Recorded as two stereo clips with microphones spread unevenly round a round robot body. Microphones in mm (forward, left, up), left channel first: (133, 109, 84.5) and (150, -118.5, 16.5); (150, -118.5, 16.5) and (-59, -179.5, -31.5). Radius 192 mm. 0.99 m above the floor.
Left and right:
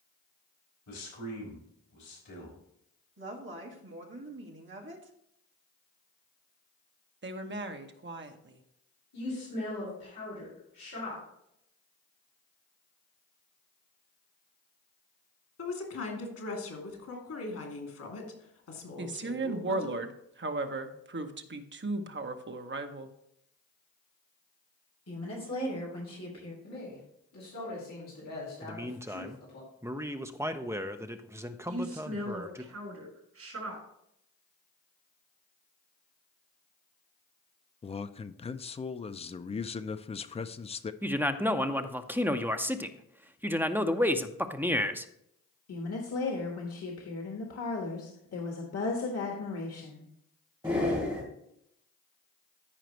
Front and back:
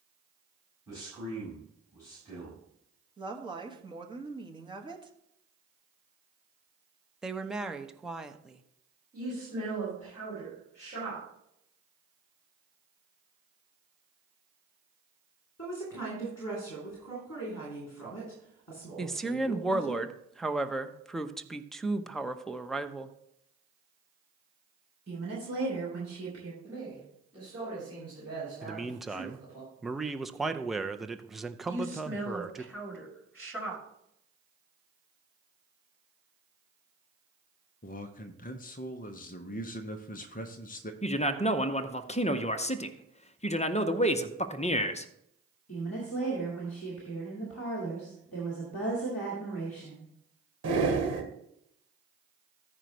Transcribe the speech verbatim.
The scream was still. Love life more than the meaning of it? They were married quietly. You smell of powder, shot. There was a kind of dresser with crockery hanging from it. A small the Assyrian warlord, however, proved to be too powerful a rival. A few minutes later, when she appeared to me, the story seems to bear the In the meantime, Marie was quite aware that it was incumbent on her to powder, shot. Block and pencil as the reason of his presence there. You do not know on what volcano you are sitting. You do not know the ways of buccaneers. A few minutes later, when she appeared in the parlors, there was a buzz of admiration.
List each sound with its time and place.
0.9 s a man speaking: 115° left, 4.5 m
3.2 s a woman speaking: 100° right, 1.7 m
7.2 s a woman speaking: 85° right, 1.0 m
9.1 s a woman speaking: 115° left, 4.5 m
15.6 s a woman speaking: 80° left, 2.5 m
19.0 s a woman speaking: 80° right, 0.9 m
25.1 s a woman speaking: 145° left, 2.5 m
26.6 s a man speaking: 115° left, 3 m
28.6 s a man speaking: 100° right, 0.5 m
31.7 s a woman speaking: 80° right, 4.5 m
37.8 s a man speaking: 20° left, 0.5 m
41.0 s a man speaking: 40° right, 0.7 m
45.7 s a woman speaking: 75° left, 1.4 m
50.6 s breathing: 170° right, 1.6 m